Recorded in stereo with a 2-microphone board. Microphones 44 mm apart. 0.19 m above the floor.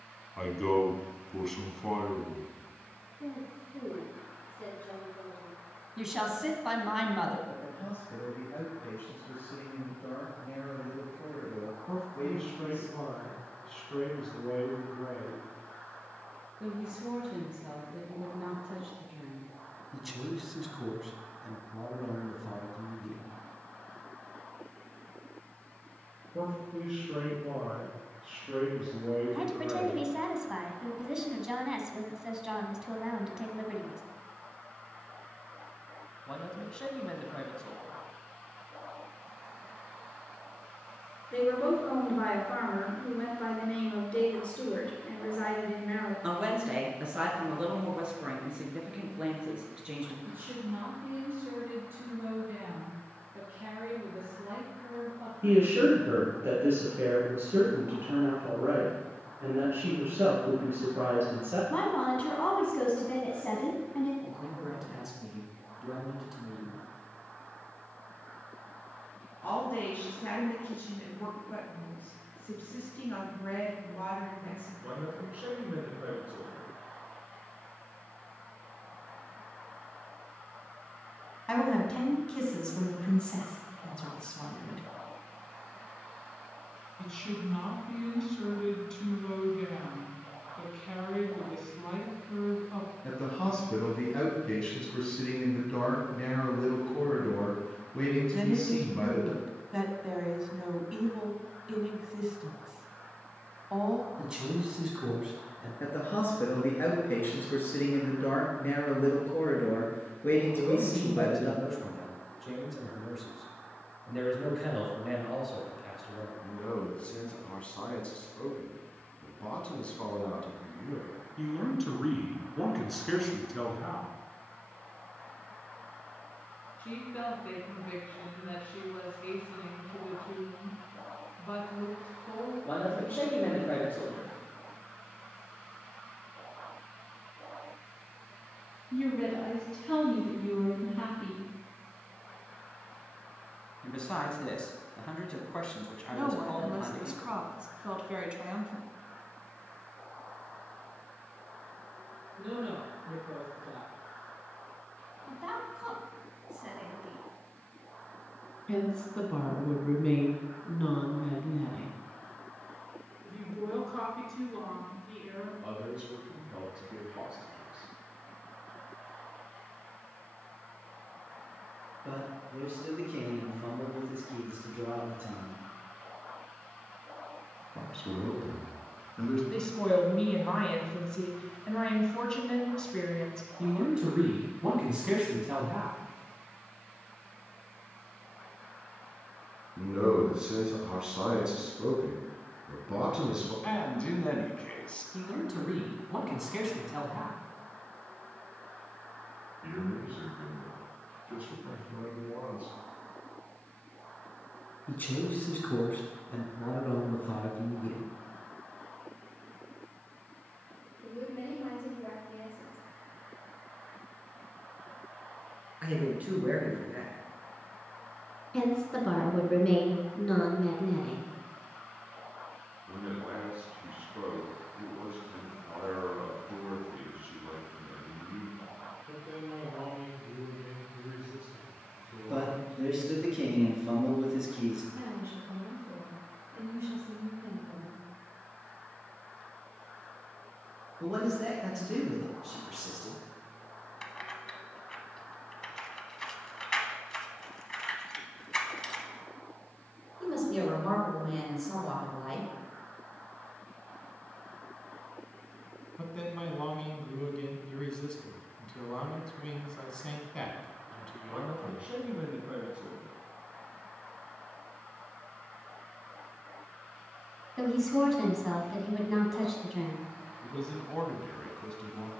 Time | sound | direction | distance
0.4 | a man speaking | 10° left (ahead or behind) | 1.3 m
3.2 | a woman speaking | 50° left (ahead or behind) | 2.5 m
6.0 | a woman speaking | 10° right (ahead or behind) | 1.3 m
7.5 | a man speaking | 60° left (ahead or behind) | 3 m
11.9 | a man speaking | 15° left (ahead or behind) | 1.7 m
16.6 | a woman speaking | 30° right (ahead or behind) | 2.5 m
19.9 | a man speaking | 5° right (ahead or behind) | 1.3 m
26.3 | a man speaking | 15° right (ahead or behind) | 2.5 m
29.3 | a woman speaking | 15° right (ahead or behind) | 1.0 m
36.3 | a man speaking | 25° left (ahead or behind) | 1.0 m
41.3 | a woman speaking | 30° left (ahead or behind) | 2.5 m
46.2 | a woman speaking | 30° right (ahead or behind) | 2.5 m
50.2 | a woman speaking | 65° right (ahead or behind) | 3 m
55.4 | a woman speaking | 65° right (ahead or behind) | 3 m
61.7 | a woman speaking | 35° left (ahead or behind) | 1.2 m
64.2 | a man speaking | 10° right (ahead or behind) | 3 m
69.4 | a woman speaking | 55° left (ahead or behind) | 3 m
74.8 | a man speaking | 40° right (ahead or behind) | 2.5 m
81.5 | a woman speaking | 25° left (ahead or behind) | 1.6 m
87.0 | a woman speaking | 10° left (ahead or behind) | 2 m
93.0 | a man speaking | 20° left (ahead or behind) | 1.7 m
98.3 | a woman speaking | 15° right (ahead or behind) | 1.2 m
104.2 | a man speaking | 20° right (ahead or behind) | 1.9 m
105.8 | a man speaking | 55° left (ahead or behind) | 2 m
110.5 | a man speaking | centre (ahead or behind) | 2.5 m
116.4 | a man speaking | 30° left (ahead or behind) | 1.6 m
121.4 | a man speaking | 5° left (ahead or behind) | 2.0 m
126.8 | a woman speaking | 40° left (ahead or behind) | 2 m
132.7 | a man speaking | 35° left (ahead or behind) | 4 m
138.9 | a woman speaking | 15° left (ahead or behind) | 1.7 m
143.8 | a man speaking | 25° left (ahead or behind) | 1.0 m
146.1 | a woman speaking | 25° right (ahead or behind) | 1.3 m
152.4 | a woman speaking | 60° right (ahead or behind) | 2.5 m
155.3 | a woman speaking | 20° right (ahead or behind) | 1.6 m
158.7 | a woman speaking | 20° left (ahead or behind) | 1.3 m
163.2 | a woman speaking | 5° left (ahead or behind) | 2.5 m
165.6 | a man speaking | 25° right (ahead or behind) | 3 m
172.0 | a man speaking | 55° right (ahead or behind) | 3 m
177.8 | a man speaking | 15° left (ahead or behind) | 2 m
179.5 | a woman speaking | 20° left (ahead or behind) | 1.0 m
183.6 | a man speaking | 25° right (ahead or behind) | 1.7 m
189.8 | a man speaking | 20° right (ahead or behind) | 1.6 m
193.6 | a man speaking | 30° left (ahead or behind) | 1.2 m
195.1 | a man speaking | 10° right (ahead or behind) | 1.9 m
199.6 | a man speaking | 40° right (ahead or behind) | 2.5 m
204.9 | a man speaking | 45° left (ahead or behind) | 1.6 m
211.0 | a woman speaking | 55° left (ahead or behind) | 3.5 m
215.8 | a man speaking | 35° right (ahead or behind) | 2 m
218.5 | a woman speaking | 15° left (ahead or behind) | 1.8 m
222.9 | a man speaking | 40° right (ahead or behind) | 2.5 m
229.1 | a man speaking | 30° right (ahead or behind) | 3.5 m
232.3 | a man speaking | 15° right (ahead or behind) | 3 m
234.9 | a woman speaking | 75° right (ahead or behind) | 4 m
241.0 | a man speaking | 25° right (ahead or behind) | 2 m
244.0 | keys jangling | 15° left (ahead or behind) | 0.8 m
250.2 | a woman speaking | 5° left (ahead or behind) | 3 m
256.0 | a man speaking | 20° left (ahead or behind) | 1.5 m
261.3 | a man speaking | 30° right (ahead or behind) | 1.3 m
267.6 | a woman speaking | 5° left (ahead or behind) | 1.7 m
270.4 | a man speaking | 20° left (ahead or behind) | 1.0 m